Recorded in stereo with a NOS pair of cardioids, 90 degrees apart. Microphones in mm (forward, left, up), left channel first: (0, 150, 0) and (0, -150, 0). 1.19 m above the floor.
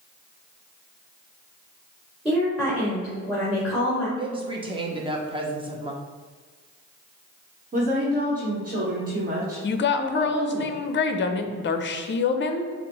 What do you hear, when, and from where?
2.2 s a woman speaking: 5° right, 2.0 m
4.2 s a woman speaking: 20° right, 0.7 m
7.7 s a woman speaking: 30° right, 1.1 m
9.6 s a woman speaking: 40° left, 0.5 m